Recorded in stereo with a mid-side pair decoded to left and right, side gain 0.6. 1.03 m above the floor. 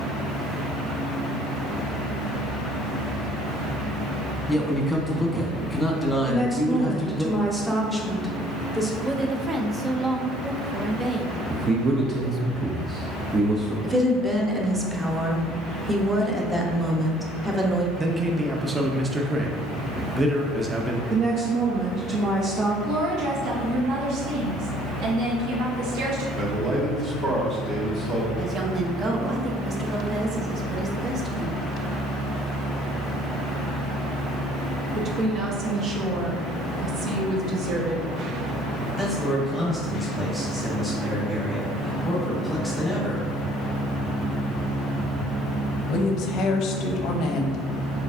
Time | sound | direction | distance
4.5 | a man speaking | 10° left | 1.1 m
6.3 | a woman speaking | straight ahead | 1.0 m
9.0 | a woman speaking | 25° right | 0.6 m
11.5 | a man speaking | 30° right | 0.6 m
13.8 | a woman speaking | 15° right | 0.9 m
18.0 | a man speaking | 15° right | 0.8 m
21.1 | a woman speaking | 60° right | 0.8 m
22.8 | a woman speaking | 70° right | 1.0 m
26.4 | a man speaking | 45° right | 1.9 m
28.4 | a woman speaking | 40° right | 1.0 m
35.0 | a woman speaking | 50° right | 1.1 m
39.0 | a man speaking | 5° left | 1.1 m
45.9 | a woman speaking | 60° left | 0.7 m